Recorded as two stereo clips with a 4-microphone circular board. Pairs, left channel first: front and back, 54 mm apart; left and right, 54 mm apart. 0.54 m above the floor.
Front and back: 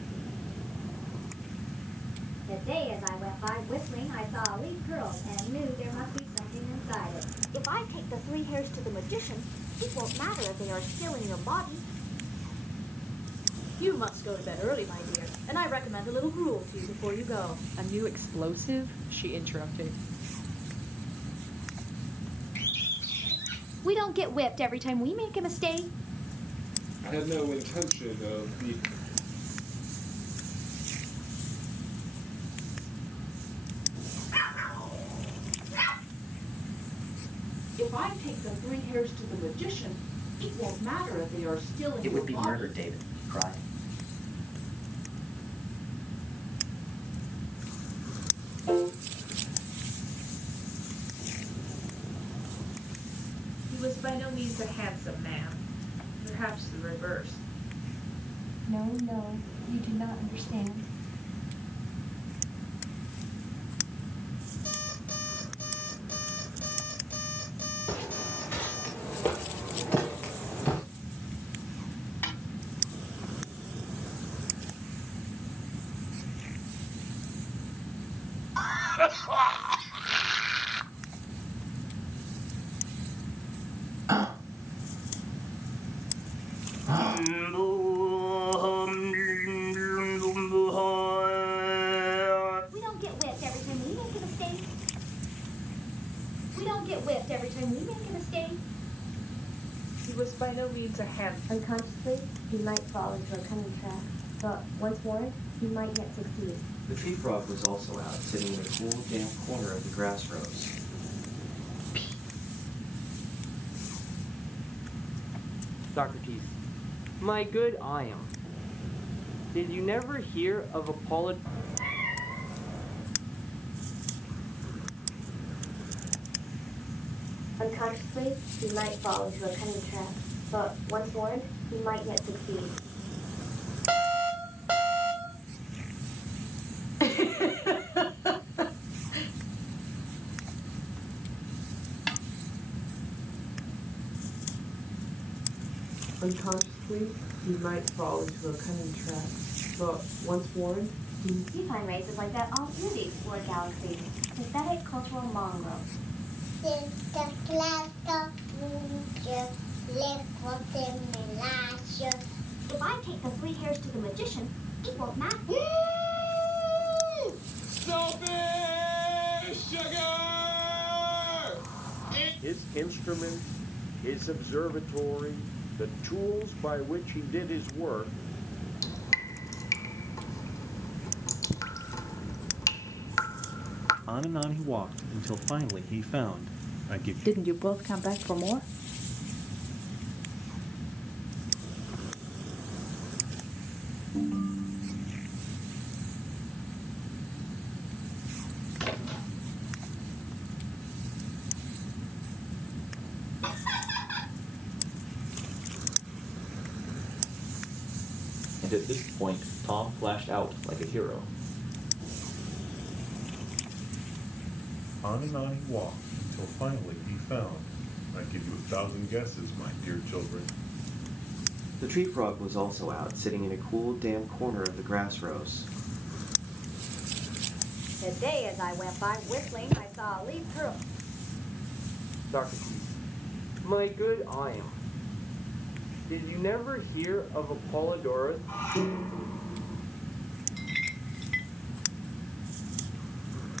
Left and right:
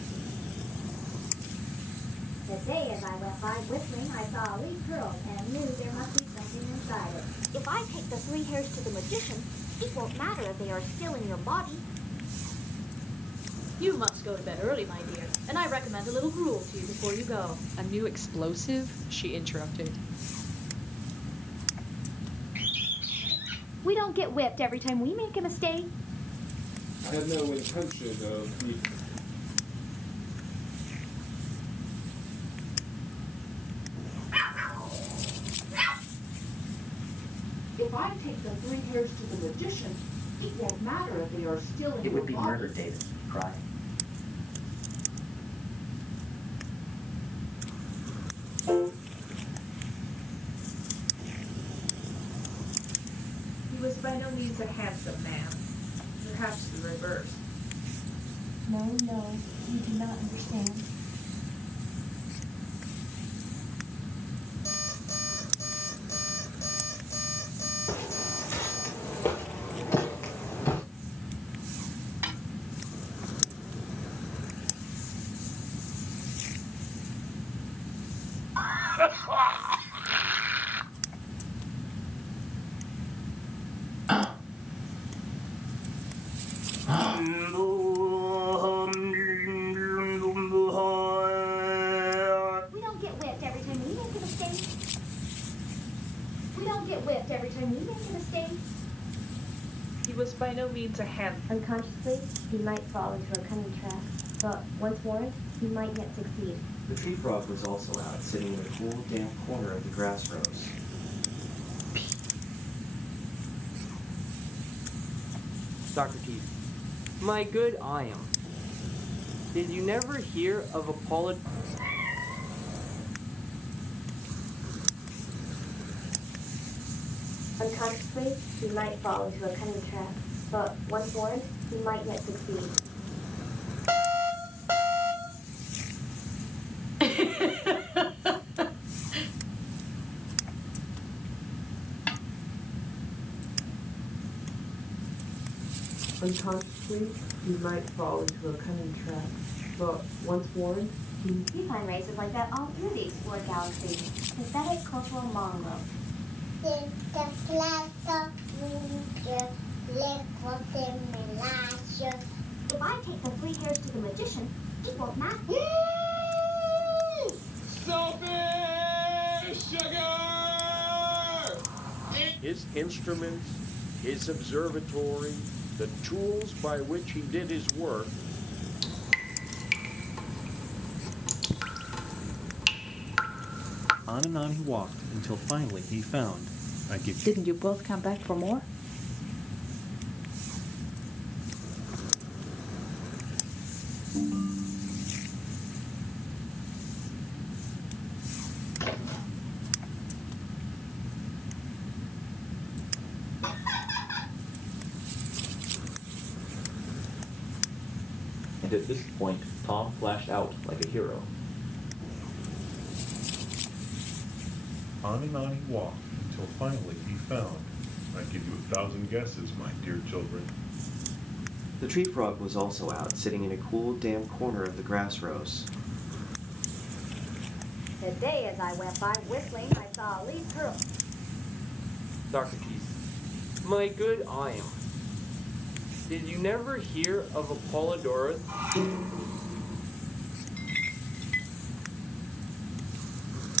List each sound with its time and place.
2.5 s a woman speaking: 80° left, 6 m
7.5 s a woman speaking: 40° left, 1.5 m
13.8 s a woman speaking: 35° right, 1.5 m
17.8 s a woman speaking: straight behind, 0.7 m
22.6 s a bird: 40° right, 4 m
23.9 s a woman speaking: 110° left, 0.9 m
27.0 s a man speaking: 100° left, 7.5 m
28.8 s a finger snap: 135° left, 0.7 m
34.3 s an explosion: 25° right, 1.8 m
37.8 s a woman speaking: 80° left, 6.5 m
42.0 s a man speaking: 80° left, 3.5 m
48.7 s a piano: 55° right, 5 m
53.7 s a woman speaking: 100° left, 6 m
58.7 s a woman speaking: 110° right, 4 m
64.7 s an alarm clock: 65° left, 7.5 m
67.9 s footsteps: 55° left, 5.5 m; by 70.8 s 65° left, 3.5 m
72.2 s a snare drum: 50° right, 4.5 m
78.6 s a cough: 90° right, 0.7 m
84.1 s a gasp: 160° right, 1.3 m
86.9 s singing: 70° right, 1.2 m
92.7 s a woman speaking: 60° right, 4.5 m
96.5 s a woman speaking: 105° left, 2.5 m
100.1 s a woman speaking: 10° right, 2 m
101.5 s a woman speaking: 35° right, 3 m
106.9 s a man speaking: 75° left, 6.5 m
111.9 s whispering: 60° right, 2.5 m
116.0 s a man speaking: 45° right, 1.1 m
121.5 s a cat meowing: 75° right, 4.5 m
127.6 s a woman speaking: 50° left, 5 m
133.9 s an alarm: 120° right, 2.5 m
137.0 s a giggle: 20° right, 3 m
142.1 s a snare drum: 80° left, 1.1 m
146.2 s a woman speaking: 70° left, 5 m
151.5 s a woman speaking: 55° left, 5 m
156.6 s singing: 90° right, 3.5 m
162.7 s a woman speaking: 75° left, 4 m
165.5 s a shout: 60° right, 4.5 m
172.4 s a man speaking: straight ahead, 0.9 m
178.8 s dripping: 5° right, 0.6 m
184.1 s a man speaking: 170° right, 0.6 m
187.2 s a woman speaking: 35° left, 0.8 m
194.1 s a ringtone: 65° right, 4 m
198.8 s a splash: 80° left, 5.5 m
203.4 s laughter: 60° left, 6 m
208.6 s a man speaking: 105° left, 1.3 m
215.0 s a man speaking: 40° right, 2.5 m
221.8 s a man speaking: 155° right, 1.4 m
228.0 s a woman speaking: 65° left, 1.6 m
229.7 s a thud: 120° right, 0.5 m
232.3 s a man speaking: 5° left, 1.5 m
238.5 s dishes clattering: 45° right, 3 m
240.6 s a clink: 100° left, 0.6 m